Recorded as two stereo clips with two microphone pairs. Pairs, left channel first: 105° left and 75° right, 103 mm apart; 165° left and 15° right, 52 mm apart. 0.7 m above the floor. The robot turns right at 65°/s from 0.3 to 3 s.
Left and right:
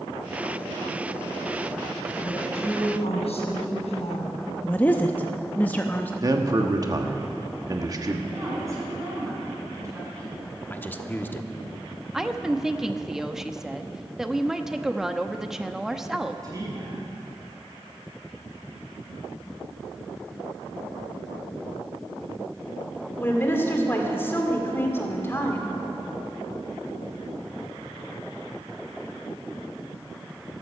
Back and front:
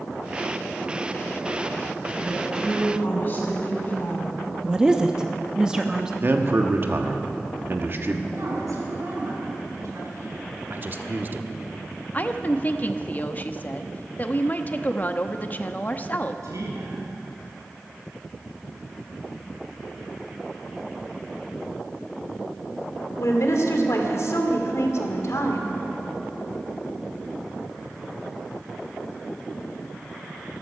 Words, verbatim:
What is it? Mister Armstrong. Hanford retired and distributed. What is your camera? I just used it. I have been thinking, Theo, she said, that we might take a run over the channel ourselves. When a minister's wife has so many claims all the time,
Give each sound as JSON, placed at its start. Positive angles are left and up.
{"t": 2.2, "sound": "a woman speaking", "azimuth_deg": 70, "distance_m": 5.0}
{"t": 4.6, "sound": "a woman speaking", "azimuth_deg": 50, "distance_m": 0.7}
{"t": 6.2, "sound": "a man speaking", "azimuth_deg": -35, "distance_m": 1.3}
{"t": 8.3, "sound": "a woman speaking", "azimuth_deg": -15, "distance_m": 6.0}
{"t": 10.7, "sound": "a man speaking", "azimuth_deg": 35, "distance_m": 1.1}
{"t": 12.1, "sound": "a woman speaking", "azimuth_deg": -160, "distance_m": 0.7}
{"t": 16.4, "sound": "a man speaking", "azimuth_deg": -20, "distance_m": 4.5}
{"t": 23.2, "sound": "a woman speaking", "azimuth_deg": 170, "distance_m": 2.0}